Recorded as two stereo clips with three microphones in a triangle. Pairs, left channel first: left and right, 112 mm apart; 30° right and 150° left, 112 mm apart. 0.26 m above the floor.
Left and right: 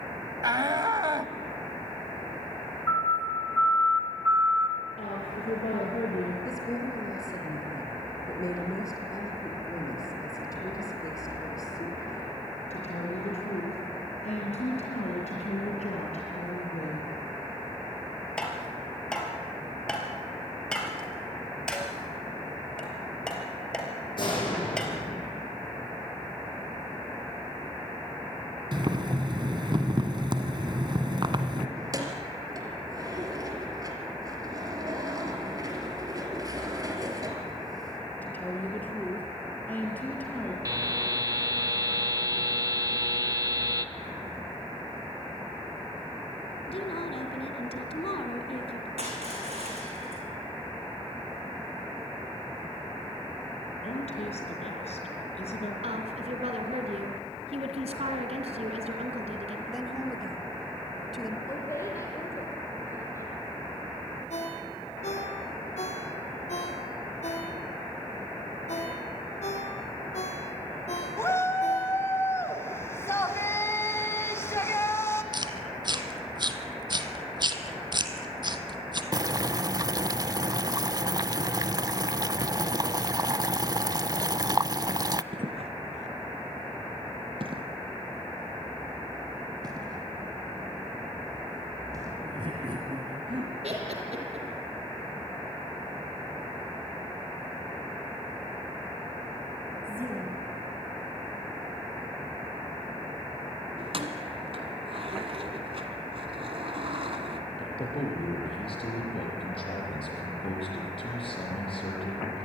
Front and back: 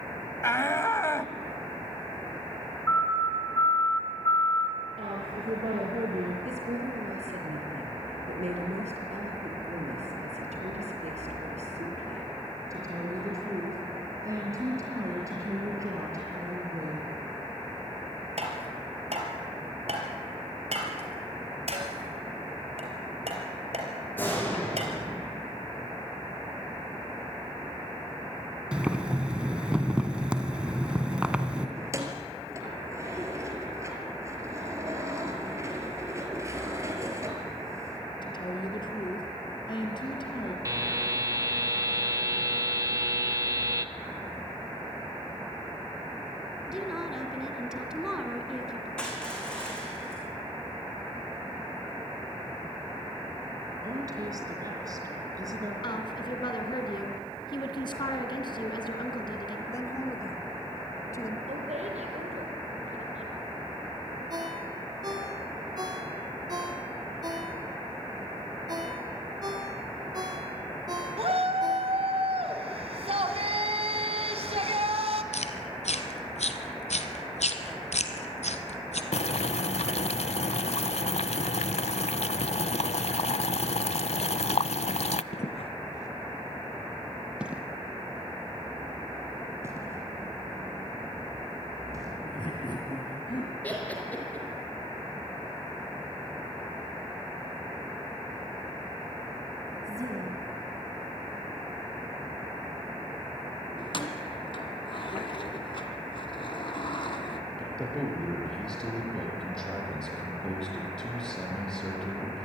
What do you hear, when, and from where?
0.4 s a shout: 80° right, 1.6 m
2.9 s a siren: 35° left, 3 m; by 4.8 s 65° right, 2 m
5.0 s a woman speaking: 115° left, 4.5 m
6.5 s a woman speaking: 145° left, 6 m
12.7 s a woman speaking: 90° left, 5 m
18.4 s tapping: 170° left, 4.5 m
24.2 s a door slam: 45° left, 8.5 m
28.7 s boiling: 130° right, 2 m
31.8 s keys jangling: 145° right, 3.5 m
38.2 s a woman speaking: 15° left, 4.5 m
40.6 s a buzzer: 150° right, 0.9 m
46.7 s a woman speaking: 65° left, 3 m
49.0 s crushing: 110° right, 5.5 m
53.8 s a woman speaking: 95° left, 4.5 m
55.8 s a woman speaking: 75° right, 3.5 m
59.7 s a woman speaking: 5° right, 1.4 m
61.5 s a woman speaking: 155° left, 6.5 m
64.3 s a ringtone: 100° left, 4.5 m
71.2 s a shout: 155° left, 2.5 m
75.3 s chewing: 40° right, 1.5 m
79.1 s boiling: 35° right, 0.6 m
85.3 s footsteps: 45° right, 1.1 m; by 92.1 s 150° right, 7 m
92.2 s laughter: 60° right, 2.0 m
93.6 s laughter: 105° right, 4.5 m
99.8 s a woman speaking: 155° right, 1.8 m
103.8 s keys jangling: 65° right, 2 m
107.5 s a man speaking: 55° left, 8 m